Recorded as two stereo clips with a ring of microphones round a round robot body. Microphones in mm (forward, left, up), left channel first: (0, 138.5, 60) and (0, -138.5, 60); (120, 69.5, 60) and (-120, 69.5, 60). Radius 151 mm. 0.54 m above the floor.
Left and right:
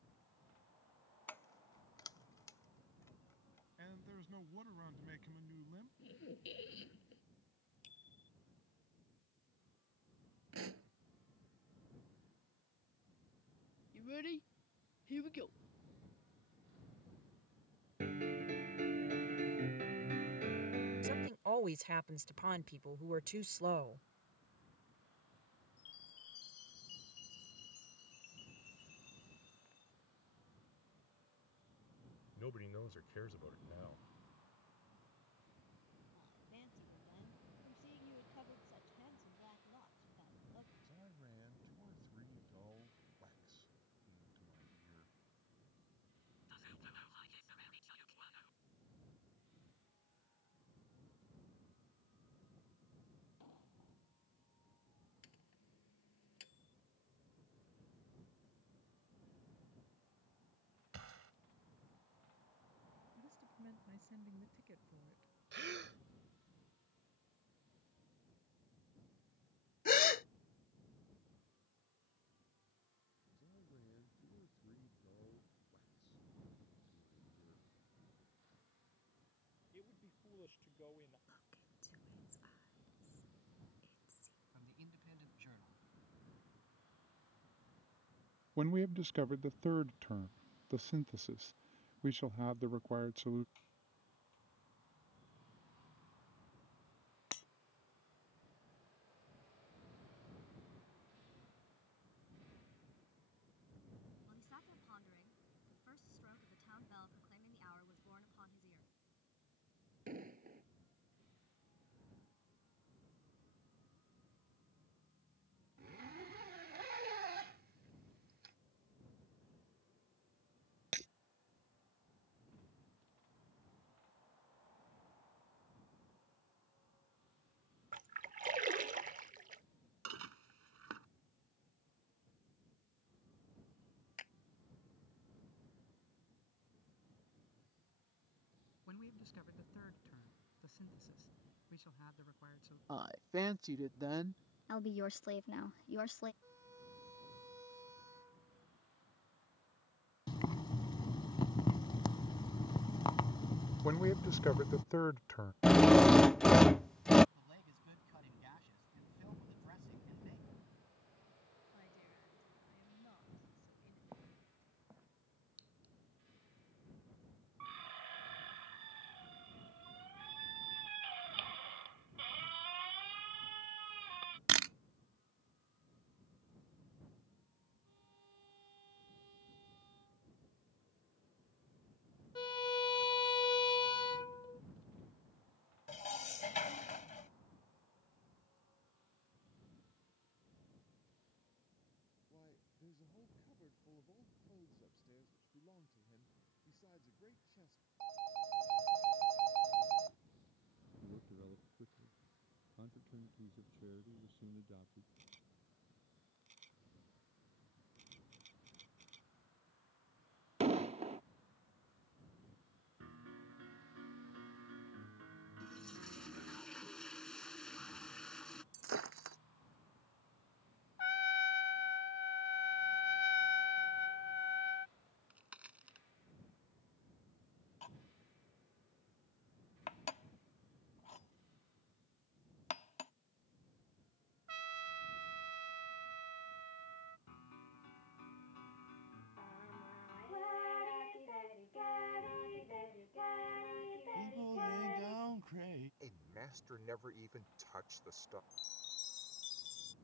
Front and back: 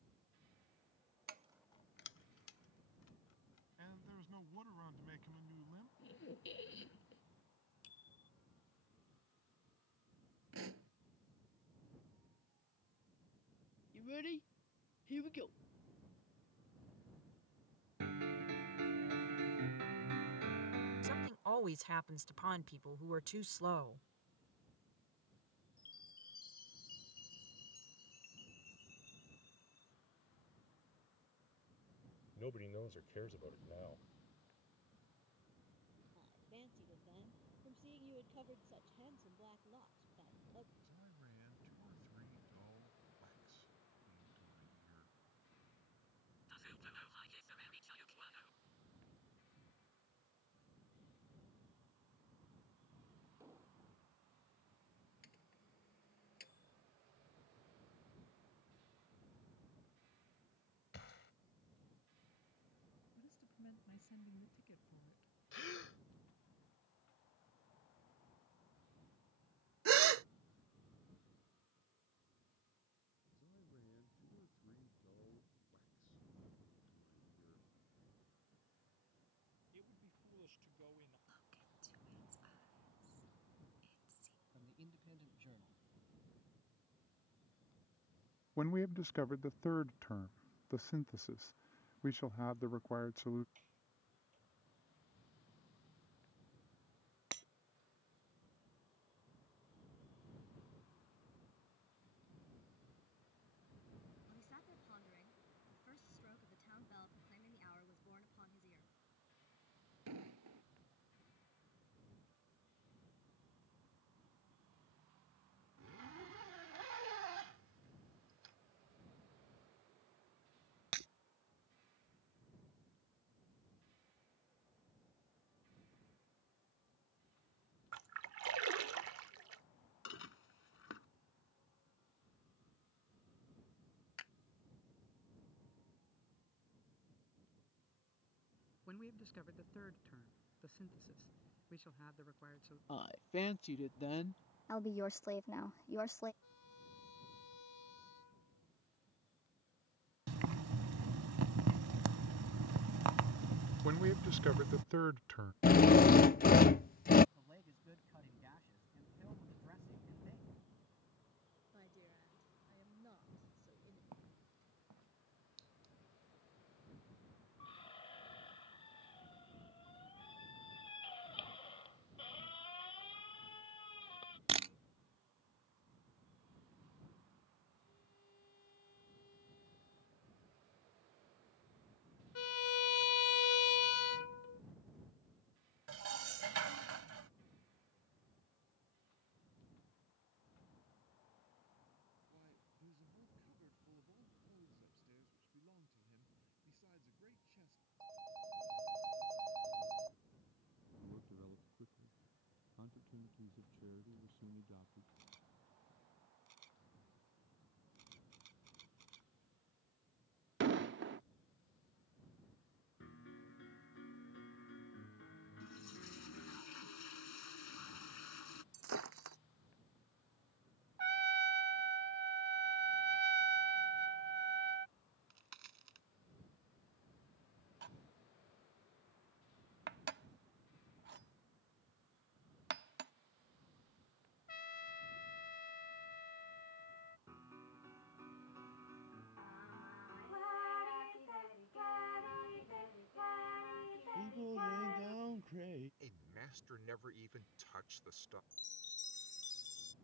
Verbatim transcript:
And there's no wood around to make him a new limb. You ready? Here we go. Something always happens to pond people who are too slow. Nobody knows or cares about it now. I fancied it then, from seeing you had covered such handsome black locks with that look. As I ran two or three dull lights into my ear. Must have meant my sending the ticket for it. As I ran two or three dull whacks into my ear. It would be foolish to go in. Look into its eyes. It's from the Independent Journal. When we have discovered the third term, the synthesis, we shall have the required solution. While he sat there pondering, the first stroke of the town bell proclaiming the hour was borne upon his ear. When we have discovered the third term, the synthesis, we shall have the required solution. I fancied it then. I'll be your slave now. Your slave. When we have discovered the third term. The leg is good cutting gashes and filled with the dressing and bacon. My dear aunt, I am not so inefficient. There's a whole cupboard full of old clothes upstairs which belong to him, besides a great chest. The work developed quickly. Confraternities of charity were soon adopted. A master never even touched the stuff.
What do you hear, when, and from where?
1.3 s keys jangling: 170° left; by 3.7 s 10° left
3.8 s a man speaking: 140° right
6.0 s a squeak: 40° left
7.8 s a bicycle bell: 25° left
10.5 s a pop: 135° right
13.9 s a child speaking: 45° left
18.0 s a piano: 155° right
21.0 s a woman speaking: 145° right
25.8 s a chime: 50° left
32.4 s a man speaking: 60° left
36.1 s a woman speaking: 115° left
40.8 s a man speaking: 165° right
46.5 s whispering: 90° left
53.4 s an explosion: 100° left
55.2 s a microwave: 50° left
60.9 s a gunshot: 50° right
63.2 s a woman speaking: 35° right
65.5 s a gasp: 40° right
69.8 s a gasp: 150° left
73.3 s a man speaking: 35° left
79.7 s a man speaking: 175° left
81.3 s whispering: 170° left
84.5 s a man speaking: 110° right
88.6 s a man speaking: 65° right
93.5 s a sliding door: 120° left
97.3 s breaking glass: 140° left
104.3 s a woman speaking: 50° left
110.1 s an explosion: 150° right
115.8 s a zipper: 145° right
120.9 s breaking glass: 155° right
127.9 s a splash: 150° right
130.1 s dishes clattering: 50° right
134.2 s a clap: 25° left
138.9 s a man speaking: 85° left
142.9 s a woman speaking: 30° right
144.7 s a woman speaking: 75° left
146.4 s a violin: 10° right
150.3 s boiling: 165° left
153.8 s a man speaking: 170° left
155.6 s a drill: 5° left
157.3 s a man speaking: 100° right
161.7 s a woman speaking: 105° left
164.1 s footsteps: 170° right
165.6 s a clink: 175° right
167.6 s a squeak: 70° right
174.5 s a camera shutter: 115° right
177.8 s a violin: 60° right
182.3 s a violin: 15° left
185.9 s dishes clattering: 155° left
192.3 s a man speaking: 170° left
198.0 s a phone ringing: 100° right
201.0 s a man speaking: 140° right
205.2 s a camera shutter: 155° right
210.6 s an explosion: 155° right
213.0 s a piano: 50° right
215.6 s a toilet flushing: straight ahead
218.7 s breaking glass: 135° right
221.0 s a trumpet: 140° left
225.0 s a crack: 175° right
227.8 s cutlery clinking: 150° left
234.5 s a trumpet: 55° right
237.3 s a piano: 100° left
239.4 s singing: 25° left
244.2 s singing: 115° right
246.0 s a man speaking: 165° right
248.5 s a chime: 60° left